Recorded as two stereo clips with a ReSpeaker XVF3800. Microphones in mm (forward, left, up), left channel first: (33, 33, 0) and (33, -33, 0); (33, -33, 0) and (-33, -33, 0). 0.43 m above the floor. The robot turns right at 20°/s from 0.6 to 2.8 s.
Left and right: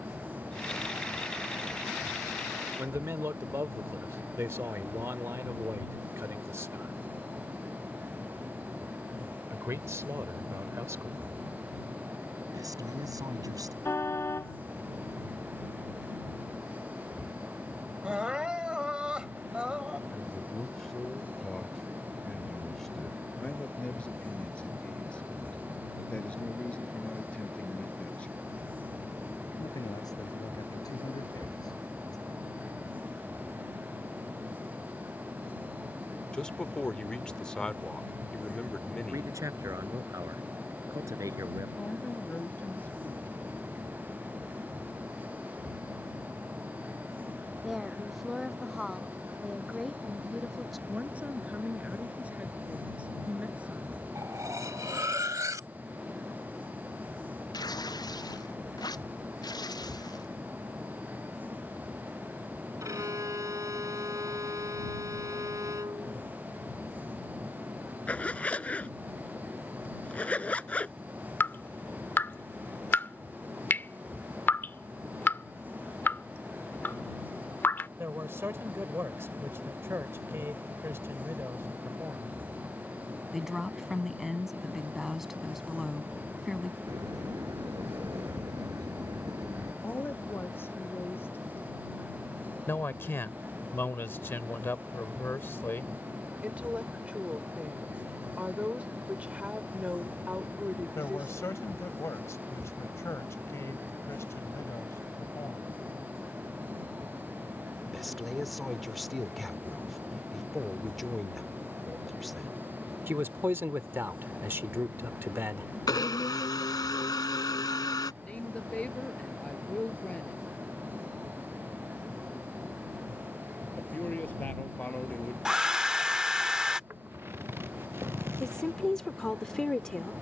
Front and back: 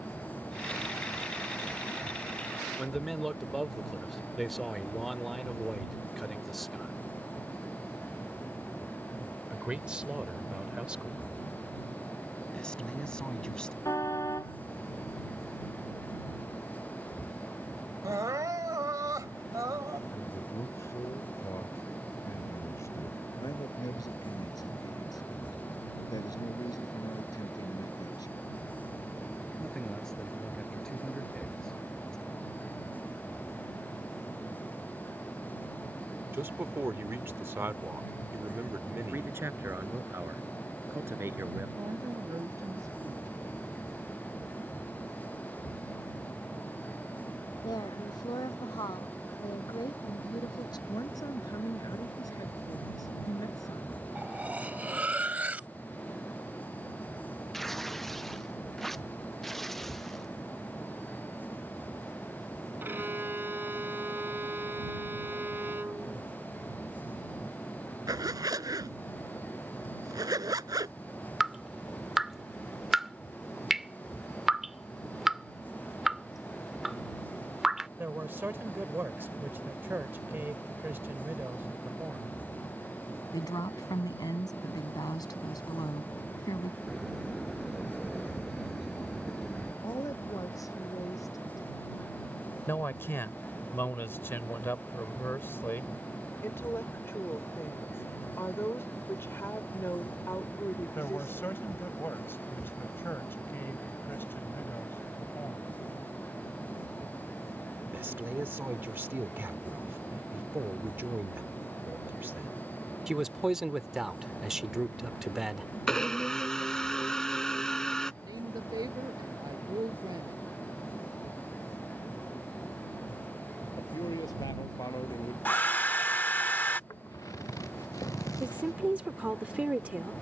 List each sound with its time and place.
2.8 s a man speaking: 85° right
9.5 s a man speaking: 110° right
12.5 s a man speaking: 75° right
13.8 s a car horn: 40° left
18.0 s crying: 160° right
20.1 s a man speaking: 10° left
23.4 s a man speaking: 20° left
29.6 s a man speaking: 80° left
36.3 s a man speaking: 160° left
39.1 s a man speaking: 125° right
41.8 s a woman speaking: 155° left
47.6 s a woman speaking: straight ahead
50.9 s a woman speaking: 20° right
54.1 s cutlery clinking: 115° right
57.5 s tearing paper: 85° left
62.8 s a violin: 120° right
68.1 s a zipper: 160° left
71.4 s dripping: 100° left
78.0 s a man speaking: 130° right
83.3 s a woman speaking: 5° right
86.9 s a door slam: 95° right
89.8 s a woman speaking: 35° left
92.7 s a man speaking: 45° left
96.4 s a woman speaking: 30° right
101.0 s a man speaking: 50° left
107.9 s a man speaking: straight behind
113.1 s a man speaking: 100° right
115.9 s a blender: 80° left
118.2 s a woman speaking: 165° left
123.8 s a man speaking: 25° left
125.5 s a hair dryer: 20° right
126.9 s footsteps: 35° right
128.4 s a woman speaking: 150° left